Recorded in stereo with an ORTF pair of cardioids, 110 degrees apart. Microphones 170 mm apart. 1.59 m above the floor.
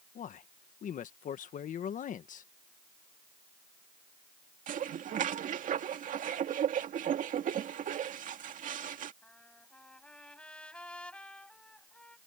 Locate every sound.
0.1 s a man speaking: 50° left
4.7 s dishes clattering: 55° right
9.2 s a trumpet: 5° left